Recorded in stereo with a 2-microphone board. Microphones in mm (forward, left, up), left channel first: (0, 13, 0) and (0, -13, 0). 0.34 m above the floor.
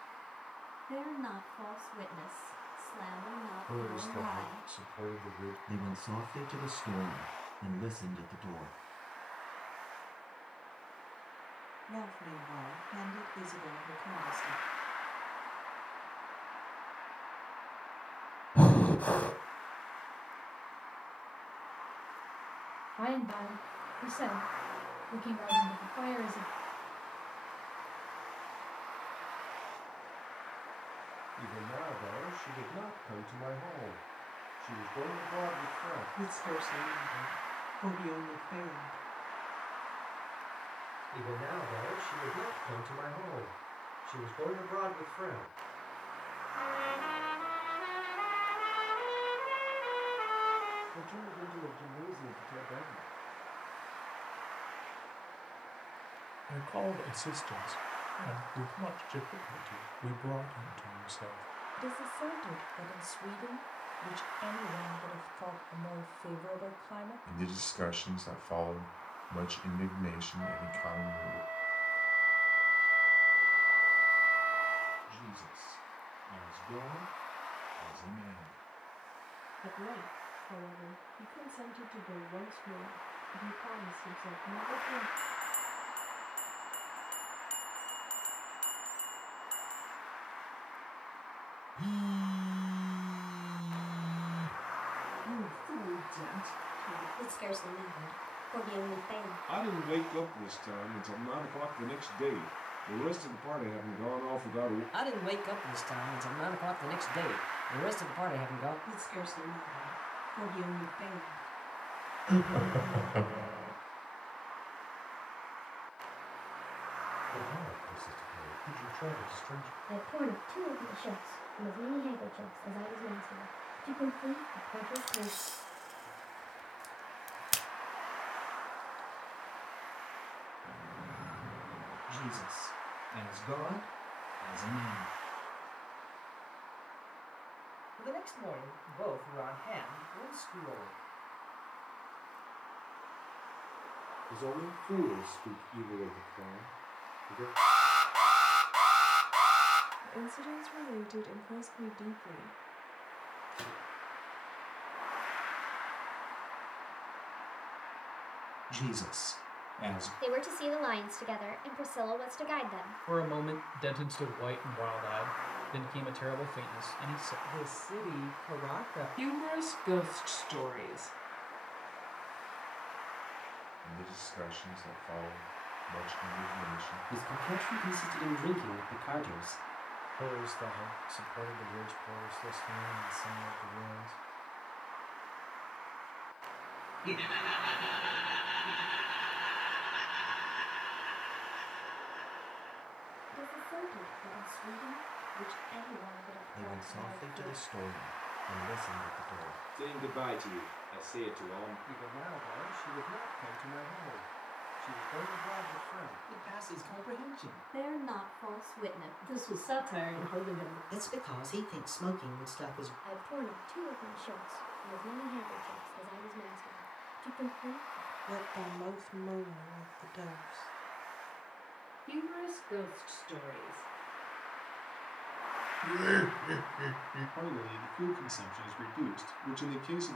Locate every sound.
0.9 s a woman speaking: 50° right (ahead or behind), 2.5 m; by 4.7 s 5° right (ahead or behind), 2.5 m
3.7 s a man speaking: 55° right (ahead or behind), 1.5 m
5.7 s a man speaking: 35° right (ahead or behind), 2 m
11.9 s a woman speaking: 20° left (ahead or behind), 2 m
18.6 s breathing: 70° left (ahead or behind), 0.8 m
23.0 s a woman speaking: 30° left (ahead or behind), 1.7 m
25.5 s a violin: 55° right (ahead or behind), 3 m
31.4 s a man speaking: 15° right (ahead or behind), 1.5 m
36.2 s a woman speaking: 40° right (ahead or behind), 1.9 m
41.1 s a man speaking: 35° right (ahead or behind), 3.5 m
46.5 s a trumpet: 20° left (ahead or behind), 2.5 m
50.9 s a man speaking: 35° right (ahead or behind), 3.5 m
56.5 s a woman speaking: centre (ahead or behind), 0.9 m
61.8 s a woman speaking: 10° left (ahead or behind), 1.2 m
67.3 s a man speaking: 35° left (ahead or behind), 1.5 m
70.4 s a flute: 55° right (ahead or behind), 1.9 m
75.1 s a man speaking: 55° right (ahead or behind), 3.5 m
79.6 s a woman speaking: 55° right (ahead or behind), 2.5 m
85.2 s a bell: 35° left (ahead or behind), 0.7 m
91.8 s a phone buzzing: 15° left (ahead or behind), 1.0 m
95.2 s a woman speaking: 55° right (ahead or behind), 3.5 m
97.2 s a woman speaking: 35° left (ahead or behind), 2 m
99.5 s a man speaking: 35° right (ahead or behind), 2.5 m
104.9 s a man speaking: 5° left (ahead or behind), 1.5 m
108.8 s a woman speaking: 30° right (ahead or behind), 3.5 m
112.3 s laughter: 30° right (ahead or behind), 1.9 m
117.3 s a man speaking: 40° left (ahead or behind), 2 m
119.9 s a woman speaking: 25° right (ahead or behind), 1.6 m
125.0 s tape being pulled: centre (ahead or behind), 0.5 m
130.6 s a squeak: 70° right (ahead or behind), 1.7 m
132.1 s a man speaking: 40° right (ahead or behind), 4 m
138.0 s a man speaking: 50° left (ahead or behind), 2.0 m
144.3 s a man speaking: 45° right (ahead or behind), 3.5 m
147.6 s an alarm: 15° right (ahead or behind), 1.5 m
150.0 s a woman speaking: 10° right (ahead or behind), 1.1 m
153.5 s a gunshot: 30° right (ahead or behind), 3 m
158.7 s a man speaking: 20° left (ahead or behind), 1.7 m
160.2 s a woman speaking: 30° right (ahead or behind), 0.9 m
163.1 s a man speaking: 30° left (ahead or behind), 1.2 m
167.4 s a woman speaking: 20° left (ahead or behind), 0.9 m
169.2 s a woman speaking: 5° right (ahead or behind), 2 m
173.8 s a man speaking: 35° left (ahead or behind), 1.7 m
177.1 s a man speaking: 50° left (ahead or behind), 1.7 m
180.2 s a man speaking: 35° right (ahead or behind), 1.0 m
187.0 s laughter: 5° left (ahead or behind), 2.5 m
193.3 s a woman speaking: 50° right (ahead or behind), 4 m
196.5 s a man speaking: 30° right (ahead or behind), 1.0 m
199.8 s a man speaking: 45° right (ahead or behind), 3.5 m
201.9 s a man speaking: 5° right (ahead or behind), 2 m
206.3 s a man speaking: 20° left (ahead or behind), 2.5 m
207.7 s a woman speaking: 45° right (ahead or behind), 2 m
209.2 s a woman speaking: 55° right (ahead or behind), 3 m
210.9 s a man speaking: 10° left (ahead or behind), 3.5 m
213.0 s a woman speaking: 5° right (ahead or behind), 1.2 m
218.3 s a woman speaking: 20° left (ahead or behind), 1.0 m
222.1 s a woman speaking: 50° right (ahead or behind), 3.5 m
225.8 s laughter: 10° right (ahead or behind), 0.9 m
227.4 s a man speaking: 25° left (ahead or behind), 2.0 m